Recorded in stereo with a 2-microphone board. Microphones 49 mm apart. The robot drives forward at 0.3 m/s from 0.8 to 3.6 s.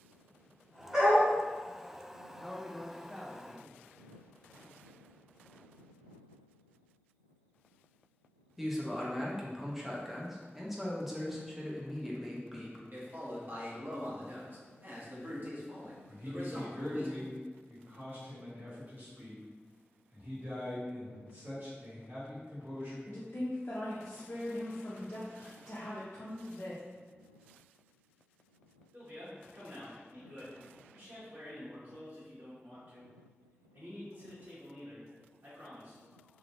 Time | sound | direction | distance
0.9 | a dog barking | 15° right (ahead or behind) | 1.0 m
2.4 | a man speaking | centre (ahead or behind) | 0.5 m
8.6 | a man speaking | 5° right (ahead or behind) | 0.7 m
12.9 | a man speaking | 45° right (ahead or behind) | 0.8 m
16.1 | a man speaking | 45° right (ahead or behind) | 1.8 m
23.1 | a woman speaking | 80° left | 0.6 m
28.9 | a man speaking | 75° right (ahead or behind) | 1.0 m